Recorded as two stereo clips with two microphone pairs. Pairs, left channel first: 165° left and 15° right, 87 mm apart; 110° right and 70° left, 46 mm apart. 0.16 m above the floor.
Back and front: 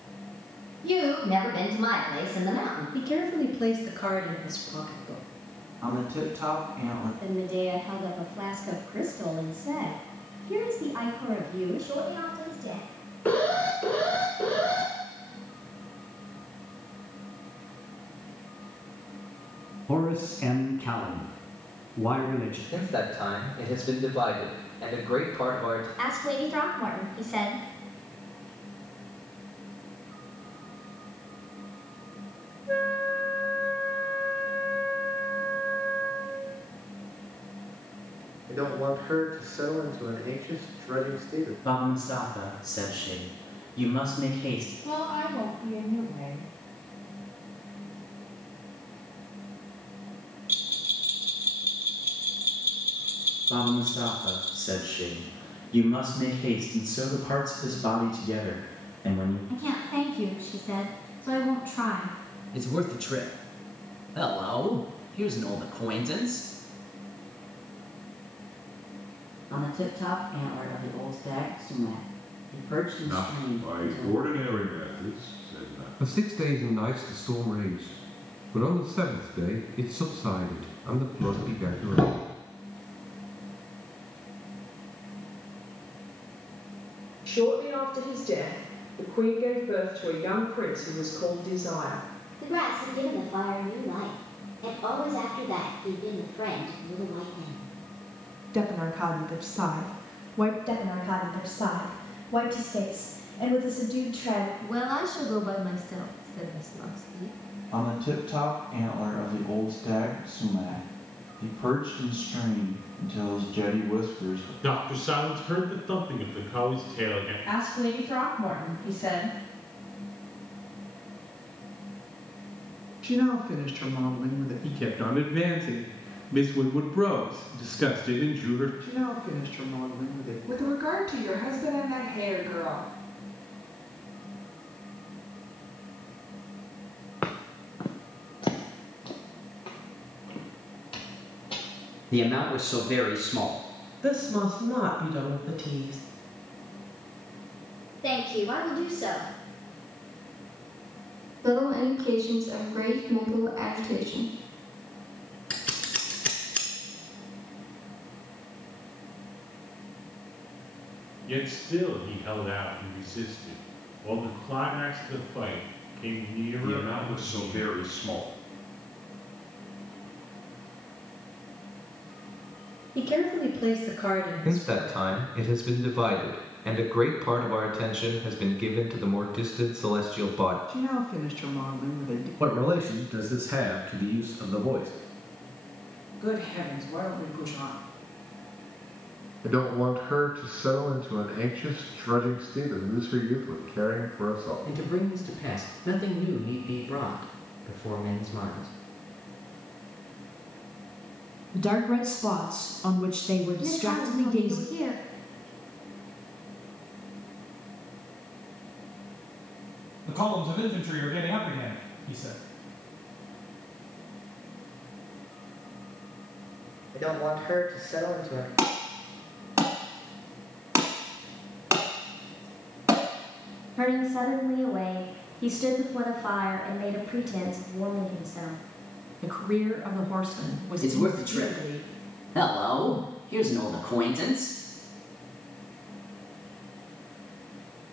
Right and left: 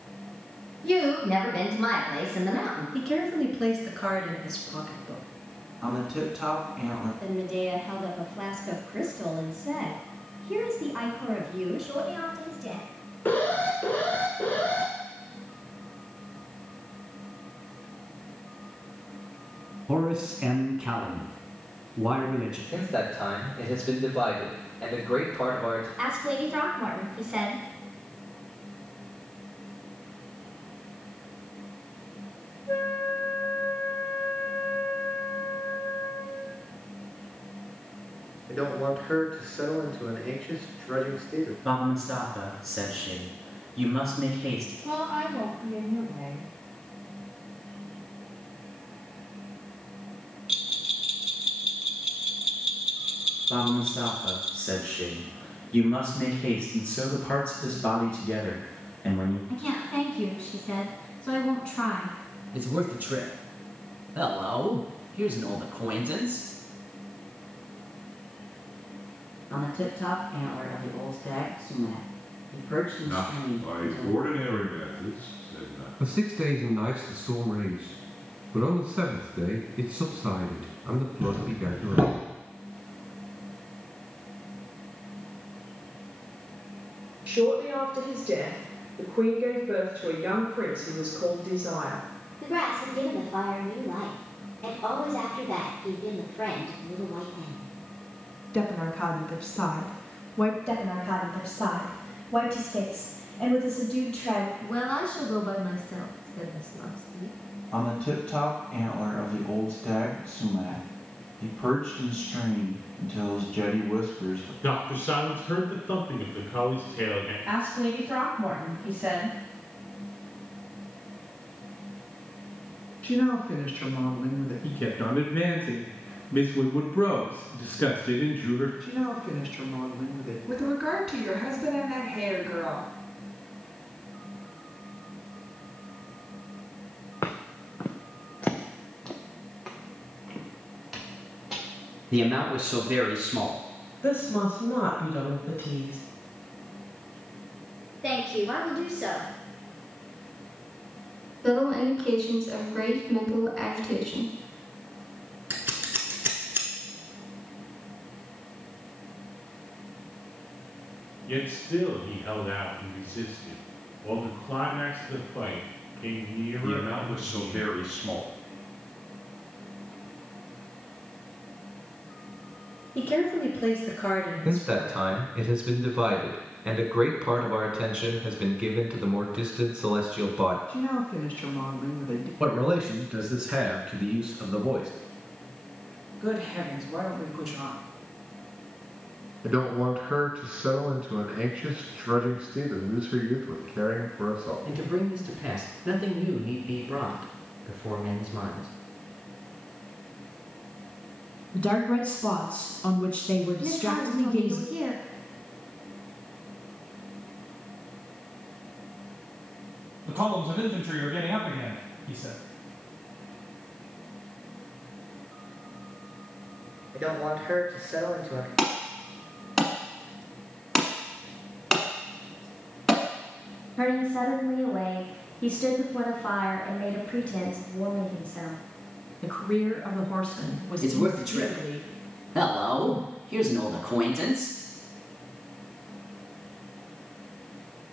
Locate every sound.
0.8 s a woman speaking: 170° left, 3 m
2.9 s a woman speaking: 165° left, 2 m
5.8 s a man speaking: 10° right, 1.7 m
7.2 s a woman speaking: 25° right, 1.3 m
11.8 s a man speaking: 20° right, 1.8 m
13.2 s an alarm: 130° right, 1.1 m
19.9 s a man speaking: 120° left, 1.1 m
22.7 s a man speaking: 170° left, 3.5 m
26.0 s a woman speaking: 70° left, 1.3 m
32.7 s a flute: 115° right, 0.8 m
38.5 s a man speaking: 50° right, 1.5 m
41.6 s a man speaking: 160° left, 2.0 m
44.8 s a woman speaking: 150° left, 3 m
50.5 s a bell: straight ahead, 0.6 m
53.5 s a man speaking: 170° right, 2.5 m
59.5 s a woman speaking: 150° right, 1.8 m
62.5 s a man speaking: 85° left, 1.3 m
69.5 s a man speaking: 165° right, 2.5 m
73.1 s a man speaking: 75° right, 2.0 m
76.0 s a man speaking: 55° left, 1.6 m
81.2 s a doorbell: 95° left, 1.9 m
87.3 s a man speaking: 135° left, 3 m
92.4 s a woman speaking: 165° right, 3 m
98.5 s a woman speaking: 80° right, 1.1 m
100.7 s a woman speaking: 175° left, 3.5 m
104.6 s a woman speaking: 110° right, 1.1 m
107.7 s a man speaking: straight behind, 3.5 m
114.6 s a man speaking: 110° right, 2 m
117.5 s a woman speaking: 125° left, 3.5 m
123.0 s a woman speaking: 90° right, 1.4 m
124.6 s a man speaking: 115° right, 1.4 m
128.8 s a woman speaking: 165° left, 1.7 m
130.5 s a woman speaking: 5° right, 1.7 m
137.2 s footsteps: 120° right, 0.6 m; by 142.8 s 150° left, 3 m
142.1 s a man speaking: 130° left, 1.9 m
144.0 s a woman speaking: 105° right, 2 m
148.0 s a woman speaking: 155° left, 3 m
151.4 s a woman speaking: 35° right, 1.7 m
155.5 s scissors: 90° left, 0.9 m
161.3 s a man speaking: 105° right, 2 m
166.6 s a man speaking: 160° left, 2 m
172.9 s a woman speaking: 155° right, 2.5 m
174.4 s a man speaking: 50° left, 1.2 m
180.7 s a woman speaking: 110° right, 1.5 m
182.4 s a man speaking: 15° left, 1.2 m
186.2 s a woman speaking: 155° left, 2 m
189.4 s a man speaking: 40° left, 1.5 m
194.7 s a man speaking: 130° left, 2 m
201.5 s a woman speaking: 125° right, 1.2 m
203.6 s a woman speaking: 105° left, 1.1 m
210.1 s a man speaking: 125° left, 3.5 m
216.9 s a man speaking: 130° left, 1.9 m
218.6 s an alarm: 30° right, 1.2 m
223.8 s a woman speaking: 95° right, 1.8 m
229.2 s a woman speaking: 75° right, 1.1 m
230.8 s a man speaking: 145° left, 1.8 m